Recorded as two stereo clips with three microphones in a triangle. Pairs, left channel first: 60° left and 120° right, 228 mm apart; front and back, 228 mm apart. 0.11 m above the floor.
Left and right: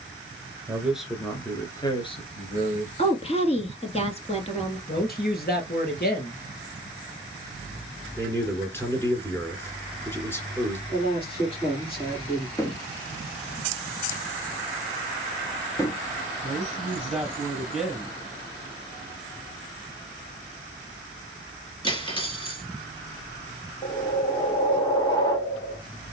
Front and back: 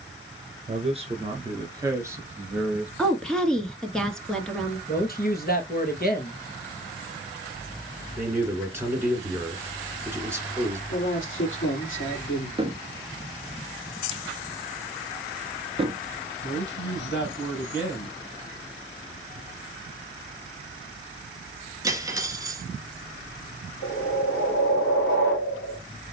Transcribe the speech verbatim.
Now this would not be the case if various... Oh, Patty! The gas went around the... Don't use that word again. They knew the rotundity of the earth, which you can suppose... The last six months I've been... Don't use that word again.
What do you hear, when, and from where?
0.7 s a man speaking: 170° left, 1.5 m; by 2.9 s 95° left, 1.8 m
3.0 s a woman speaking: 85° left, 1.2 m
4.9 s a woman speaking: 30° left, 1.7 m
8.2 s a man speaking: 120° left, 1.7 m
10.9 s a man speaking: straight ahead, 3.5 m
12.6 s a cupboard door: 130° left, 0.8 m
16.4 s a woman speaking: 30° right, 3 m
21.8 s cutlery clinking: 115° left, 1.1 m
23.8 s a whoosh: 10° right, 2.5 m